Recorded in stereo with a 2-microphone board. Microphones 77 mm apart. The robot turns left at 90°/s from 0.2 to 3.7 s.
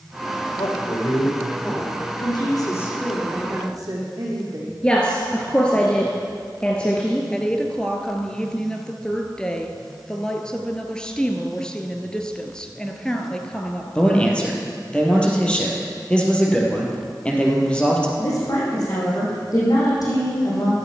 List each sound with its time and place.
0.6 s a man speaking: 110° left, 5 m; by 2.0 s 20° right, 5 m
2.2 s a woman speaking: 85° left, 4.5 m; by 4.7 s 50° right, 4.5 m
4.8 s a woman speaking: 15° left (ahead or behind), 1.8 m
7.3 s a woman speaking: 10° left (ahead or behind), 1.7 m
13.9 s a man speaking: 15° left (ahead or behind), 3.5 m
18.2 s a woman speaking: 50° left (ahead or behind), 6 m